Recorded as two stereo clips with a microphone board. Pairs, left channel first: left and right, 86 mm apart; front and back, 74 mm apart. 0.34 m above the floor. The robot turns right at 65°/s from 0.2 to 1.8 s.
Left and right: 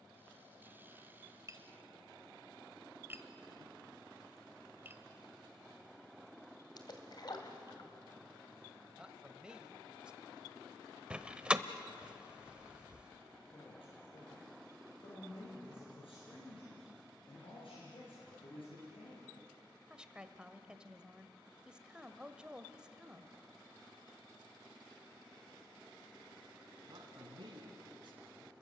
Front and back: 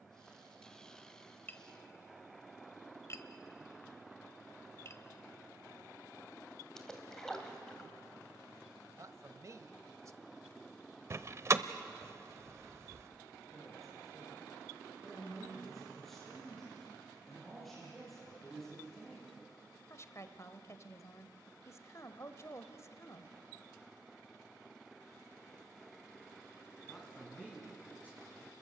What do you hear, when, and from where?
1.5 s tapping: 55° right, 1.2 m; by 5.0 s 35° right, 1.2 m
6.8 s a splash: 80° left, 2 m
8.9 s a man speaking: 165° right, 1.3 m
11.1 s a door slam: 160° right, 0.8 m
13.5 s a man speaking: 85° left, 8.5 m
19.9 s a woman speaking: 15° right, 1.2 m
26.9 s a man speaking: 70° right, 3 m